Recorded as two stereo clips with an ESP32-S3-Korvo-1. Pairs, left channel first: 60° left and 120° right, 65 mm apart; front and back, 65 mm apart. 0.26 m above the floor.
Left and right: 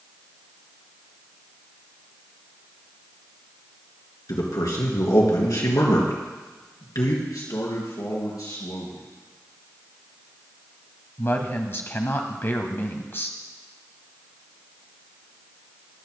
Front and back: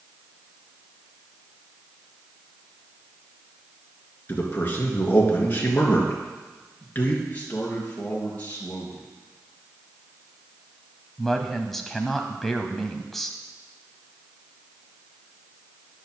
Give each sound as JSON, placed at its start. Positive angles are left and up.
{"t": 4.3, "sound": "a man speaking", "azimuth_deg": 55, "distance_m": 3.5}
{"t": 7.2, "sound": "a man speaking", "azimuth_deg": 65, "distance_m": 4.5}
{"t": 11.2, "sound": "a woman speaking", "azimuth_deg": 80, "distance_m": 1.4}